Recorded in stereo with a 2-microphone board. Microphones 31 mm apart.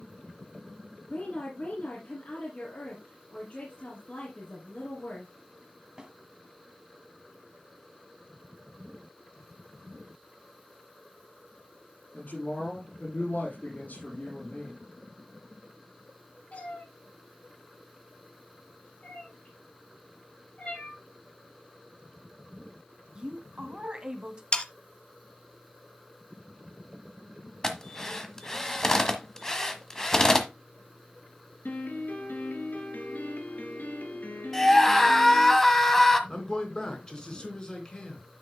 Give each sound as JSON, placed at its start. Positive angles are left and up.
{"t": 1.0, "sound": "a woman speaking", "side_deg": 50, "distance_m": 2.5}
{"t": 6.0, "sound": "a snare drum", "side_deg": -25, "distance_m": 1.9}
{"t": 12.1, "sound": "a woman speaking", "side_deg": 60, "distance_m": 4.0}
{"t": 16.5, "sound": "a cat meowing", "side_deg": 50, "distance_m": 4.5}
{"t": 23.1, "sound": "a woman speaking", "side_deg": -30, "distance_m": 1.6}
{"t": 24.5, "sound": "sawing", "side_deg": 35, "distance_m": 0.9}
{"t": 27.6, "sound": "a drill", "side_deg": 20, "distance_m": 1.3}
{"t": 31.6, "sound": "a piano", "side_deg": 70, "distance_m": 2.5}
{"t": 34.5, "sound": "a scream", "side_deg": 15, "distance_m": 1.6}
{"t": 36.3, "sound": "a man speaking", "side_deg": 25, "distance_m": 3.0}